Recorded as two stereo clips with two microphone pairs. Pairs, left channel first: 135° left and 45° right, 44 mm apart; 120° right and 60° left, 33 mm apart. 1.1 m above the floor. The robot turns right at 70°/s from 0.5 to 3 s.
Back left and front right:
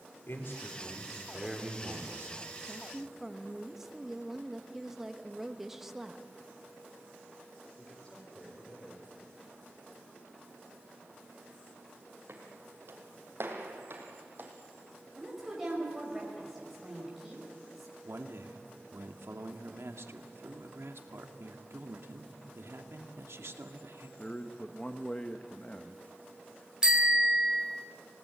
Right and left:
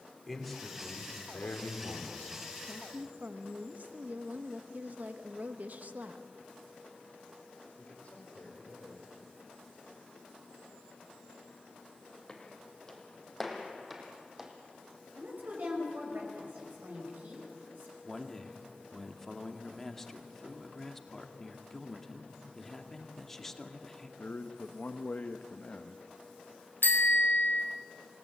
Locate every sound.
0.3 s a man speaking: 160° left, 3.5 m; by 2.4 s 70° right, 3.5 m
2.7 s a woman speaking: 10° left, 1.5 m; by 6.3 s 35° left, 1.5 m
7.8 s a man speaking: 165° right, 5 m
12.3 s footsteps: 45° right, 3 m; by 14.5 s 15° right, 3.5 m
15.2 s a woman speaking: 35° left, 5 m
18.1 s a man speaking: 35° right, 2 m
24.2 s a man speaking: 160° right, 0.9 m
26.8 s a bicycle bell: 115° right, 3.5 m